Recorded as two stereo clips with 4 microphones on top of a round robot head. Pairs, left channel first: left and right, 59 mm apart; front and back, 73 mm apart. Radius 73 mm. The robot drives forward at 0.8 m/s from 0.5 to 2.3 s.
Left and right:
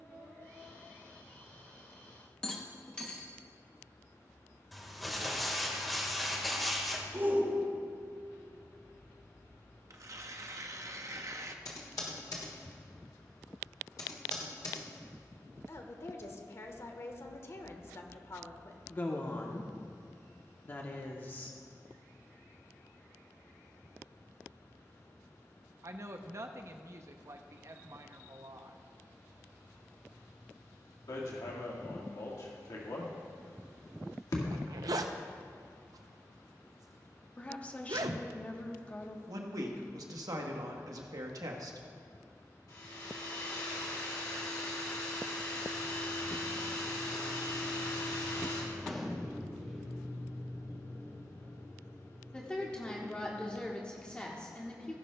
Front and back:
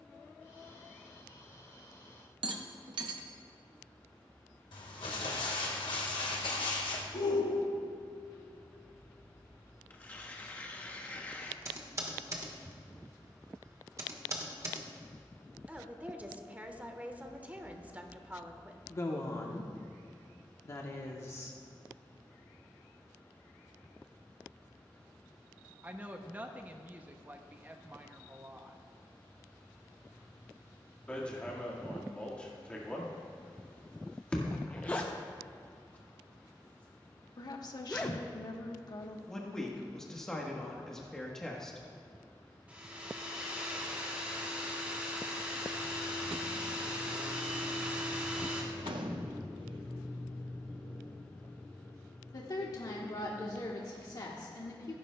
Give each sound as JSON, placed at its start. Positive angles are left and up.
{"t": 2.4, "sound": "a rattle", "azimuth_deg": 170, "distance_m": 0.8}
{"t": 4.7, "sound": "crumpling", "azimuth_deg": 0, "distance_m": 1.4}
{"t": 7.1, "sound": "a shout", "azimuth_deg": -30, "distance_m": 1.2}
{"t": 9.9, "sound": "tearing paper", "azimuth_deg": -70, "distance_m": 0.9}
{"t": 11.7, "sound": "typing on a keyboard", "azimuth_deg": 135, "distance_m": 1.3}
{"t": 15.7, "sound": "a woman speaking", "azimuth_deg": 115, "distance_m": 1.2}
{"t": 18.9, "sound": "a woman speaking", "azimuth_deg": 45, "distance_m": 1.0}
{"t": 25.8, "sound": "a woman speaking", "azimuth_deg": -115, "distance_m": 0.6}
{"t": 31.1, "sound": "hammering", "azimuth_deg": 75, "distance_m": 1.8}
{"t": 34.5, "sound": "a zipper", "azimuth_deg": -75, "distance_m": 0.5}
{"t": 37.4, "sound": "a woman speaking", "azimuth_deg": 25, "distance_m": 1.2}
{"t": 39.3, "sound": "a man speaking", "azimuth_deg": -85, "distance_m": 1.1}
{"t": 42.7, "sound": "a hair dryer", "azimuth_deg": 110, "distance_m": 2.5}
{"t": 48.7, "sound": "a gunshot", "azimuth_deg": 180, "distance_m": 0.8}
{"t": 52.3, "sound": "a woman speaking", "azimuth_deg": 20, "distance_m": 1.2}